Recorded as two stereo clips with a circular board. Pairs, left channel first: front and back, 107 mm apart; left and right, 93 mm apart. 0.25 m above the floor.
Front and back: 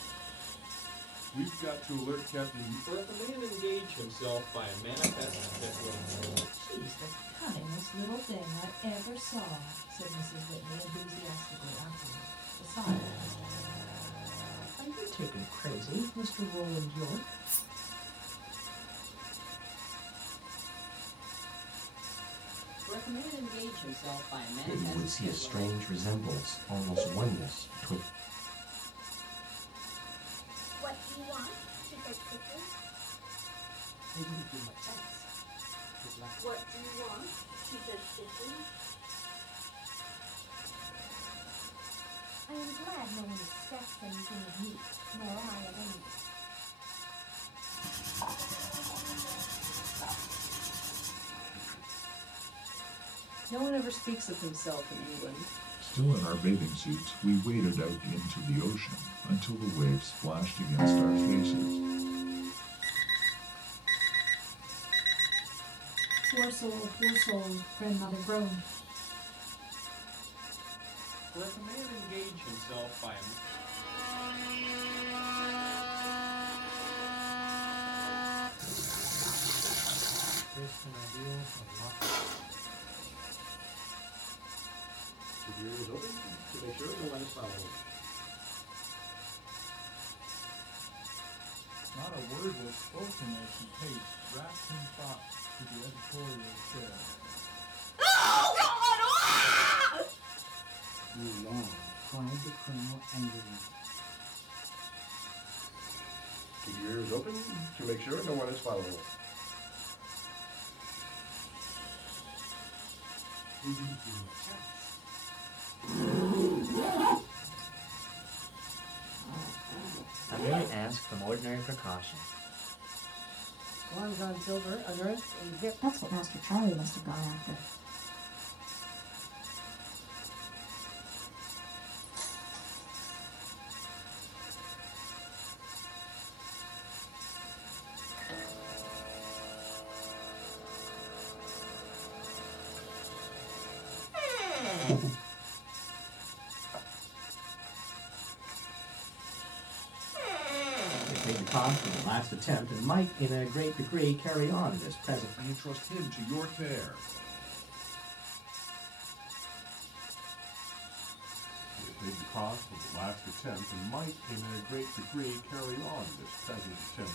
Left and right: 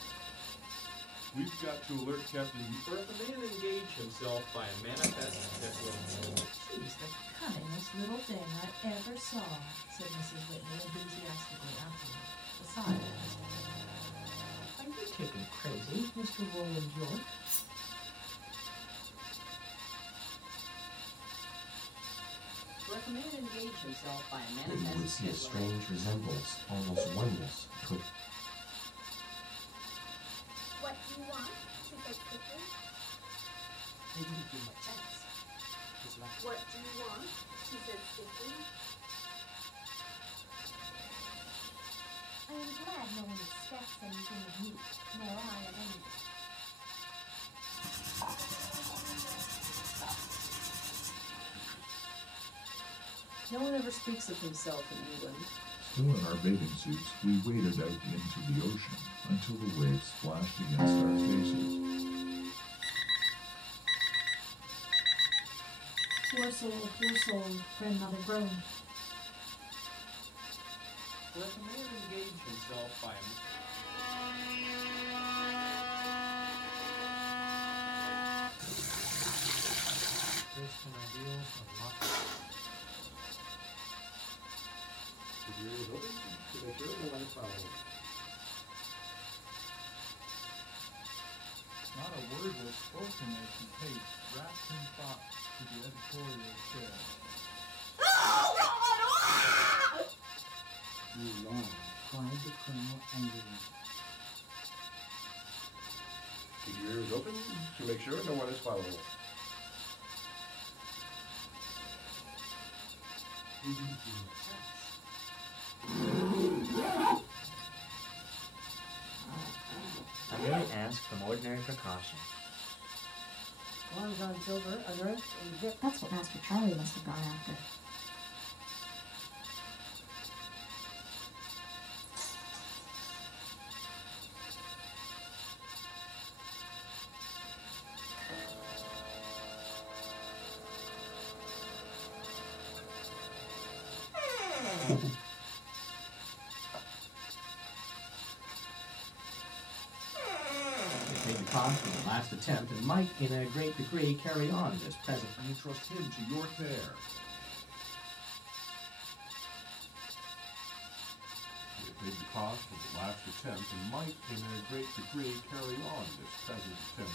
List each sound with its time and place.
1.3 s a man speaking: 25° left, 1.2 m
2.9 s a man speaking: 35° left, 2.5 m
5.0 s a bird: 45° right, 1.6 m
6.6 s a woman speaking: 40° left, 2.5 m
12.9 s a microwave: 75° right, 1.0 m
14.8 s a woman speaking: 155° right, 1.4 m
17.5 s cutlery clinking: 30° right, 0.6 m
22.9 s a man speaking: 40° left, 2 m
24.7 s a man speaking: 100° left, 1.7 m
27.0 s a cowbell: 140° right, 0.5 m
30.8 s a woman speaking: 60° left, 0.9 m
34.1 s a man speaking: 5° right, 1.1 m
36.4 s a woman speaking: 35° left, 2.5 m
42.5 s a woman speaking: 145° right, 1.6 m
47.7 s cutlery clinking: 45° right, 1.0 m
53.5 s a woman speaking: 105° left, 1.4 m
55.8 s a man speaking: 90° left, 2 m
60.8 s a guitar: 55° right, 1.1 m
62.8 s an alarm clock: 170° right, 0.5 m
66.3 s a woman speaking: 70° left, 3 m
71.3 s a man speaking: 110° left, 1.8 m
73.4 s a violin: 50° left, 2.0 m
78.6 s a running tap: 165° left, 0.7 m
80.5 s a man speaking: 175° right, 2.0 m
82.0 s a gunshot: 50° left, 2.5 m
85.4 s a man speaking: 75° left, 2.5 m
91.9 s a man speaking: 155° right, 1.0 m
98.0 s a scream: 90° right, 1.3 m
101.1 s a man speaking: 70° left, 1.9 m
106.6 s a man speaking: 20° left, 1.3 m
113.6 s a man speaking: 65° left, 2.5 m
115.8 s a zipper: 175° right, 1.6 m
120.3 s a man speaking: 45° left, 1.0 m
123.9 s a man speaking: 105° left, 1.2 m
125.8 s a woman speaking: 155° right, 1.6 m
132.0 s keys jangling: 45° right, 1.2 m
138.2 s a microwave: 55° right, 1.0 m
144.1 s a squeak: 110° left, 1.0 m
151.0 s a man speaking: 50° left, 1.6 m
155.4 s a man speaking: 105° right, 1.2 m
161.8 s a man speaking: 45° right, 1.3 m